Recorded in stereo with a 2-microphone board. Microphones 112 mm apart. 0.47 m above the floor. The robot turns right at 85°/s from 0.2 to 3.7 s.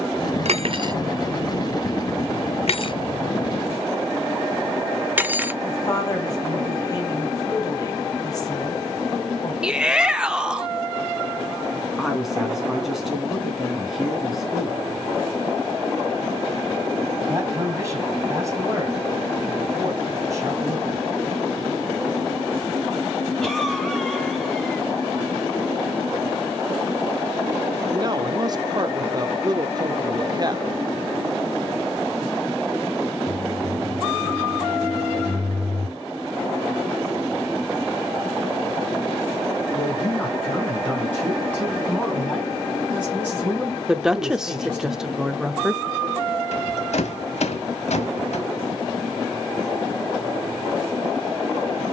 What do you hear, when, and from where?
0.5 s cutlery clinking: 65° right (ahead or behind), 0.7 m; by 5.5 s 15° right (ahead or behind), 0.7 m
5.6 s a woman speaking: 35° left (ahead or behind), 3 m
9.6 s a shout: 5° right (ahead or behind), 0.8 m
12.0 s a woman speaking: 5° right (ahead or behind), 4 m
17.2 s a man speaking: 30° right (ahead or behind), 4 m
23.4 s a cough: centre (ahead or behind), 5 m
27.9 s a man speaking: 35° right (ahead or behind), 0.8 m
33.3 s a microwave: 5° left (ahead or behind), 5 m
39.7 s a man speaking: 10° left (ahead or behind), 5 m
43.9 s a woman speaking: 5° right (ahead or behind), 0.9 m
46.5 s a rattle: 80° left, 1.4 m